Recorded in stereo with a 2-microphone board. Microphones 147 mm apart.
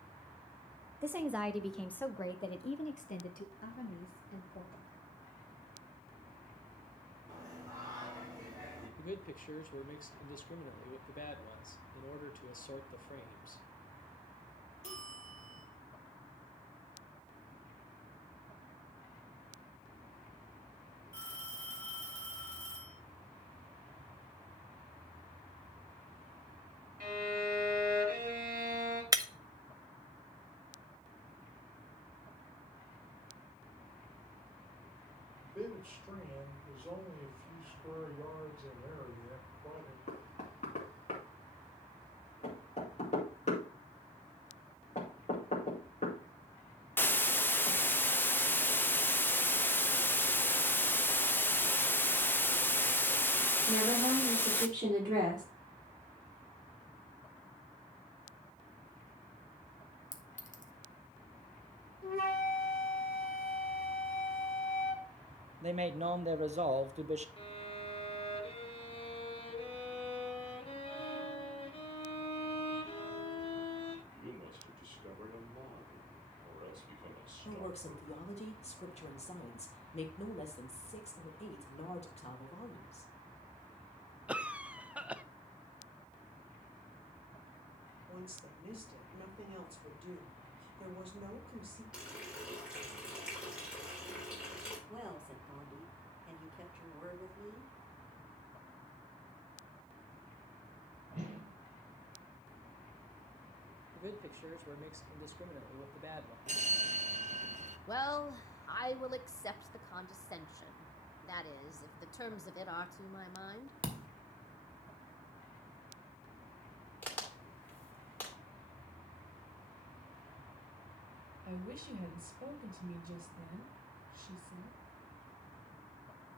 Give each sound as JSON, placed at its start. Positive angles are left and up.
{"t": 1.0, "sound": "a woman speaking", "side_deg": -15, "distance_m": 1.1}
{"t": 7.3, "sound": "singing", "side_deg": -25, "distance_m": 3.5}
{"t": 9.0, "sound": "a man speaking", "side_deg": 65, "distance_m": 1.0}
{"t": 14.8, "sound": "a bell", "side_deg": 50, "distance_m": 2.5}
{"t": 21.1, "sound": "a phone ringing", "side_deg": -25, "distance_m": 5.0}
{"t": 27.0, "sound": "a violin", "side_deg": -65, "distance_m": 1.8}
{"t": 29.1, "sound": "breaking glass", "side_deg": -25, "distance_m": 0.6}
{"t": 35.4, "sound": "a man speaking", "side_deg": -10, "distance_m": 5.0}
{"t": 40.1, "sound": "knocking", "side_deg": 50, "distance_m": 2.5}
{"t": 47.0, "sound": "a hiss", "side_deg": 15, "distance_m": 0.6}
{"t": 53.7, "sound": "a woman speaking", "side_deg": -30, "distance_m": 4.5}
{"t": 60.1, "sound": "a clink", "side_deg": 60, "distance_m": 1.0}
{"t": 62.0, "sound": "a flute", "side_deg": 85, "distance_m": 2.5}
{"t": 65.6, "sound": "a man speaking", "side_deg": -50, "distance_m": 0.7}
{"t": 67.4, "sound": "a violin", "side_deg": 40, "distance_m": 1.5}
{"t": 74.1, "sound": "a man speaking", "side_deg": -35, "distance_m": 4.5}
{"t": 77.5, "sound": "a woman speaking", "side_deg": 45, "distance_m": 1.9}
{"t": 84.3, "sound": "a cough", "side_deg": -10, "distance_m": 0.6}
{"t": 88.1, "sound": "a woman speaking", "side_deg": -40, "distance_m": 3.0}
{"t": 91.9, "sound": "a running tap", "side_deg": -5, "distance_m": 3.5}
{"t": 94.9, "sound": "a woman speaking", "side_deg": -10, "distance_m": 3.0}
{"t": 101.1, "sound": "a whoosh", "side_deg": -55, "distance_m": 2.5}
{"t": 104.0, "sound": "a man speaking", "side_deg": -15, "distance_m": 0.9}
{"t": 106.5, "sound": "a bell", "side_deg": -55, "distance_m": 0.6}
{"t": 107.9, "sound": "a woman speaking", "side_deg": 25, "distance_m": 0.6}
{"t": 113.8, "sound": "a thud", "side_deg": -35, "distance_m": 1.2}
{"t": 117.0, "sound": "a crack", "side_deg": 10, "distance_m": 2.0}
{"t": 121.4, "sound": "a woman speaking", "side_deg": -80, "distance_m": 1.2}